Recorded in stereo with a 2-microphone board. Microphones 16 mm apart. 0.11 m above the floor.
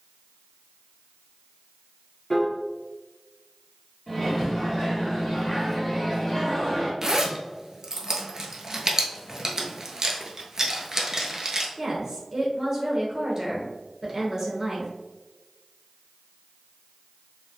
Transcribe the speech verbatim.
Yes, it was really a corridor, but endless in length.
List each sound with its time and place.
2.3 s a piano: 15° left (ahead or behind), 0.7 m
4.1 s a microwave: 25° left (ahead or behind), 1.8 m
7.0 s a zipper: 35° right (ahead or behind), 0.7 m
11.8 s a woman speaking: 25° right (ahead or behind), 1.6 m